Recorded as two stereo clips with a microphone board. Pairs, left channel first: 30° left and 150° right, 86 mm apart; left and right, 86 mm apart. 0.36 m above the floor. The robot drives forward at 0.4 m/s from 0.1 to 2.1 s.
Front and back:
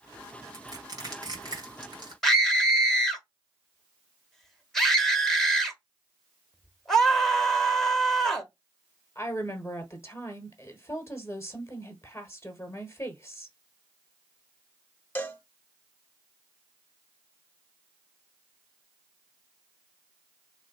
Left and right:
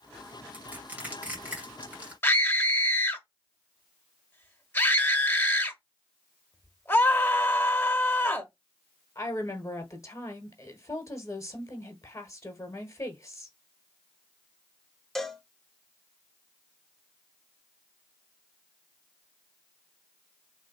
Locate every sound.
0.5 s crushing: 150° right, 2 m; by 2.1 s 160° right, 2.5 m
2.2 s a scream: 110° left, 0.9 m
9.2 s a woman speaking: 70° left, 1.3 m
15.2 s a cowbell: 10° left, 0.7 m